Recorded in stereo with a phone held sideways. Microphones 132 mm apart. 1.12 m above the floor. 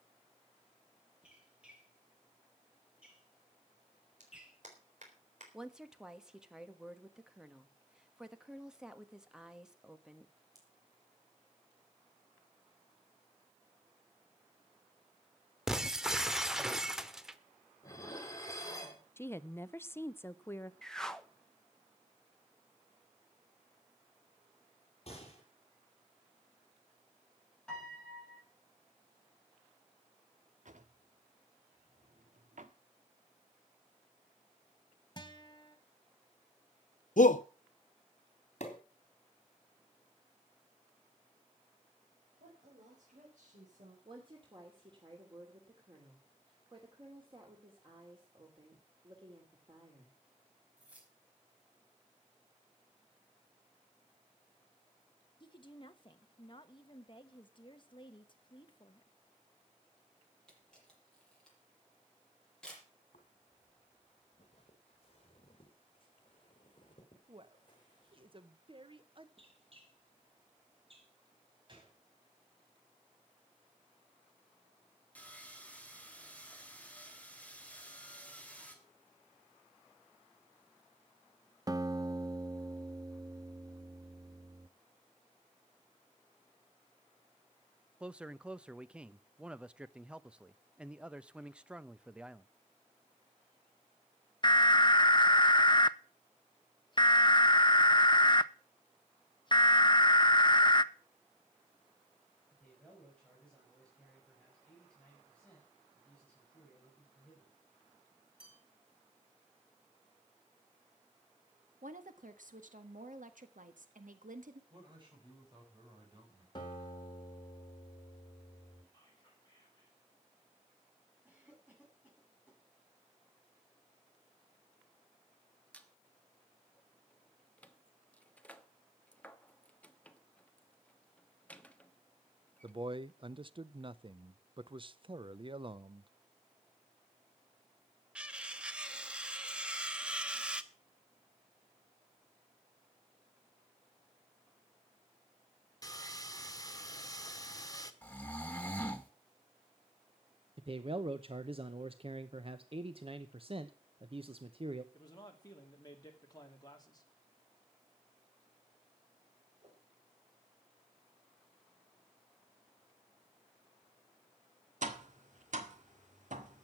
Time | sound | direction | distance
1.2 | a squeak | 10° right (ahead or behind) | 3.5 m
4.2 | a clap | 65° right (ahead or behind) | 4 m
5.5 | a woman speaking | 5° right (ahead or behind) | 1.4 m
10.6 | a pop | 30° right (ahead or behind) | 4 m
15.7 | breaking glass | 5° right (ahead or behind) | 0.9 m
17.8 | dishes clattering | 25° left (ahead or behind) | 2.5 m
19.2 | a woman speaking | 20° left (ahead or behind) | 0.6 m
20.8 | a whoosh | 5° left (ahead or behind) | 0.8 m
25.1 | a gunshot | 50° left (ahead or behind) | 7.5 m
27.7 | a piano | 5° left (ahead or behind) | 7.5 m
30.6 | a drawer | 70° right (ahead or behind) | 1.1 m
35.2 | a guitar | 35° left (ahead or behind) | 1.5 m
37.2 | a shout | 80° left | 0.6 m
38.6 | a pop | 60° left (ahead or behind) | 3 m
42.4 | a woman speaking | 85° right | 5.5 m
44.0 | a woman speaking | 40° right (ahead or behind) | 2.5 m
50.8 | keys jangling | 10° right (ahead or behind) | 5 m
55.4 | a woman speaking | 40° left (ahead or behind) | 1.4 m
60.5 | a camera shutter | 5° left (ahead or behind) | 8 m
63.1 | footsteps | 60° left (ahead or behind) | 2.0 m
67.3 | a woman speaking | 40° right (ahead or behind) | 1.2 m
69.4 | a squeak | 45° right (ahead or behind) | 3 m
71.7 | a gunshot | 35° right (ahead or behind) | 5 m
75.2 | sawing | 10° left (ahead or behind) | 2.5 m
81.7 | a guitar | 30° right (ahead or behind) | 0.6 m
88.0 | a man speaking | 10° right (ahead or behind) | 0.6 m
94.4 | an alarm | 35° left (ahead or behind) | 0.6 m
102.5 | a man speaking | 10° left (ahead or behind) | 6 m
108.4 | a bell | 40° right (ahead or behind) | 5.5 m
111.8 | a woman speaking | 80° right | 1.5 m
114.7 | a man speaking | 35° right (ahead or behind) | 7.5 m
116.5 | a guitar | 35° left (ahead or behind) | 4 m
118.9 | whispering | 30° left (ahead or behind) | 5.5 m
121.2 | a cough | 10° right (ahead or behind) | 7.5 m
125.7 | a squeak | 10° left (ahead or behind) | 1.1 m
132.6 | a man speaking | 40° right (ahead or behind) | 0.5 m
138.2 | cutlery clinking | 10° right (ahead or behind) | 0.9 m
145.8 | sawing | 30° left (ahead or behind) | 1.2 m
148.0 | snoring | 10° left (ahead or behind) | 1.3 m
150.6 | a man speaking | 45° right (ahead or behind) | 0.7 m
154.9 | a man speaking | 30° left (ahead or behind) | 2.5 m
159.6 | a whoosh | 55° right (ahead or behind) | 5 m
164.8 | tapping | 70° right (ahead or behind) | 1.8 m